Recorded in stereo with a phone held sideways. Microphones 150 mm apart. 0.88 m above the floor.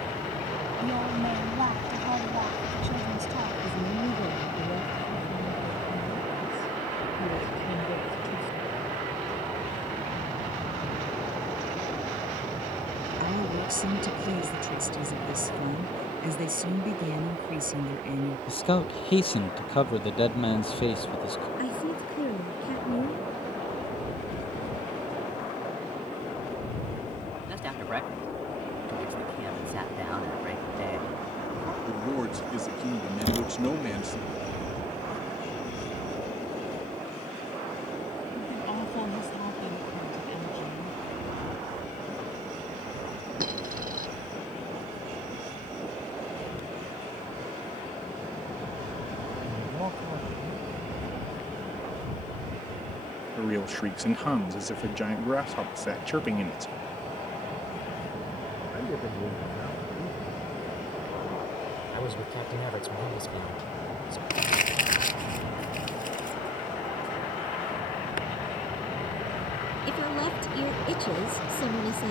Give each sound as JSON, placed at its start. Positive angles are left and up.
{"t": 0.8, "sound": "a woman speaking", "side_deg": -55}
{"t": 3.6, "sound": "a woman speaking", "side_deg": 55}
{"t": 13.2, "sound": "a woman speaking", "side_deg": -85}
{"t": 18.5, "sound": "a man speaking", "side_deg": 40}
{"t": 21.6, "sound": "a woman speaking", "side_deg": 75}
{"t": 27.5, "sound": "a man speaking", "side_deg": -10}
{"t": 31.8, "sound": "a man speaking", "side_deg": -5}
{"t": 33.2, "sound": "tearing paper", "side_deg": 50}
{"t": 38.4, "sound": "a woman speaking", "side_deg": 60}
{"t": 43.4, "sound": "a dropped coin", "side_deg": -80}
{"t": 49.4, "sound": "a man speaking", "side_deg": -35}
{"t": 53.4, "sound": "a man speaking", "side_deg": 0}
{"t": 58.7, "sound": "a man speaking", "side_deg": 10}
{"t": 61.9, "sound": "a man speaking", "side_deg": 35}
{"t": 64.3, "sound": "crumpling", "side_deg": 70}
{"t": 69.8, "sound": "a woman speaking", "side_deg": 35}